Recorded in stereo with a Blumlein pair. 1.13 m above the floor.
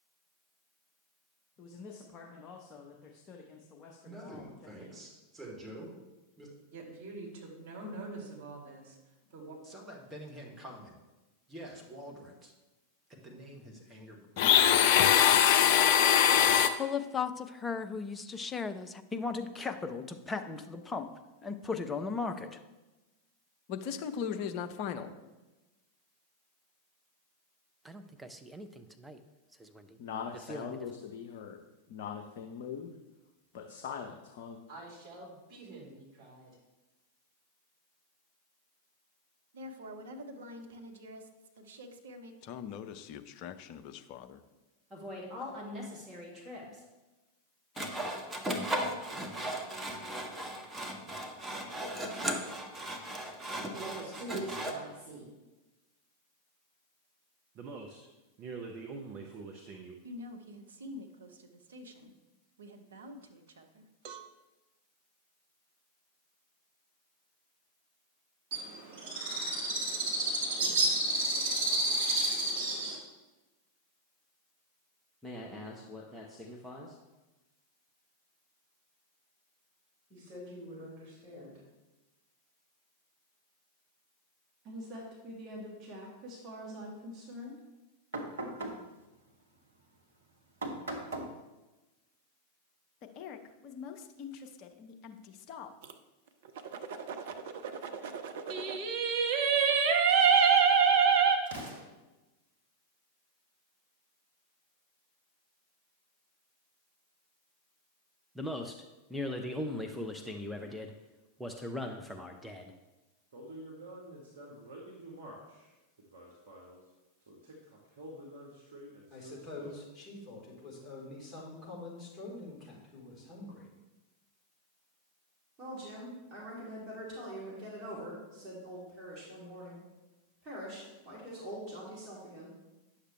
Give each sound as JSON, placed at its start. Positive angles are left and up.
{"t": 1.6, "sound": "a man speaking", "azimuth_deg": 25, "distance_m": 1.1}
{"t": 4.0, "sound": "a man speaking", "azimuth_deg": -20, "distance_m": 3.5}
{"t": 6.7, "sound": "a woman speaking", "azimuth_deg": -50, "distance_m": 2.5}
{"t": 9.6, "sound": "a man speaking", "azimuth_deg": -15, "distance_m": 1.8}
{"t": 14.4, "sound": "a blender", "azimuth_deg": 50, "distance_m": 0.6}
{"t": 16.8, "sound": "a woman speaking", "azimuth_deg": 15, "distance_m": 0.5}
{"t": 19.1, "sound": "a man speaking", "azimuth_deg": 10, "distance_m": 0.7}
{"t": 23.7, "sound": "a man speaking", "azimuth_deg": 45, "distance_m": 0.8}
{"t": 27.9, "sound": "a man speaking", "azimuth_deg": -10, "distance_m": 0.6}
{"t": 30.0, "sound": "a man speaking", "azimuth_deg": 50, "distance_m": 0.7}
{"t": 34.7, "sound": "a woman speaking", "azimuth_deg": -35, "distance_m": 4.0}
{"t": 39.5, "sound": "a woman speaking", "azimuth_deg": -65, "distance_m": 1.0}
{"t": 42.4, "sound": "a man speaking", "azimuth_deg": 40, "distance_m": 0.6}
{"t": 44.9, "sound": "a woman speaking", "azimuth_deg": -20, "distance_m": 2.0}
{"t": 47.8, "sound": "sawing", "azimuth_deg": -10, "distance_m": 1.1}
{"t": 53.7, "sound": "a woman speaking", "azimuth_deg": -60, "distance_m": 2.5}
{"t": 57.5, "sound": "a man speaking", "azimuth_deg": -40, "distance_m": 0.9}
{"t": 60.0, "sound": "a woman speaking", "azimuth_deg": -65, "distance_m": 1.0}
{"t": 64.0, "sound": "a cowbell", "azimuth_deg": -45, "distance_m": 0.7}
{"t": 68.5, "sound": "a bird", "azimuth_deg": -50, "distance_m": 2.0}
{"t": 75.2, "sound": "a man speaking", "azimuth_deg": 5, "distance_m": 1.1}
{"t": 80.1, "sound": "a woman speaking", "azimuth_deg": -35, "distance_m": 4.5}
{"t": 84.7, "sound": "a woman speaking", "azimuth_deg": -35, "distance_m": 1.8}
{"t": 88.1, "sound": "knocking", "azimuth_deg": -70, "distance_m": 1.1}
{"t": 93.0, "sound": "a woman speaking", "azimuth_deg": 40, "distance_m": 1.0}
{"t": 95.8, "sound": "a whoosh", "azimuth_deg": -60, "distance_m": 0.6}
{"t": 98.5, "sound": "singing", "azimuth_deg": -40, "distance_m": 1.0}
{"t": 101.5, "sound": "an explosion", "azimuth_deg": -55, "distance_m": 1.7}
{"t": 108.3, "sound": "a man speaking", "azimuth_deg": 0, "distance_m": 0.6}
{"t": 113.3, "sound": "a man speaking", "azimuth_deg": -55, "distance_m": 1.5}
{"t": 119.1, "sound": "a man speaking", "azimuth_deg": 10, "distance_m": 4.0}
{"t": 125.6, "sound": "a woman speaking", "azimuth_deg": -25, "distance_m": 3.0}